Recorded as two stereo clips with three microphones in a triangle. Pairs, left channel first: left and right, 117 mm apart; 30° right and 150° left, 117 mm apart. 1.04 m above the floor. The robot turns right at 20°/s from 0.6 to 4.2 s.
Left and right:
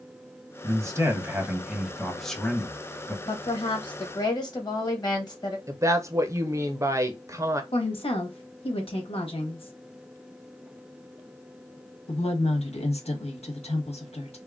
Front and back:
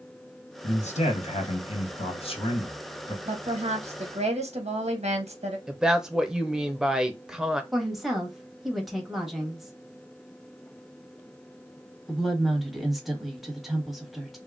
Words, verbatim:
instead of having any thought of surrender. But perhaps the greatest of all events that... If that's what you mean by con... For himself, he would take lodgings. The blood mounted instantly to the temples of Dirt.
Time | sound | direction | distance
0.6 | a man speaking | 30° right | 1.2 m
3.2 | a woman speaking | 120° left | 1.3 m
5.7 | a woman speaking | 130° right | 0.6 m
7.7 | a woman speaking | 60° left | 1.3 m
12.1 | a woman speaking | 60° left | 1.2 m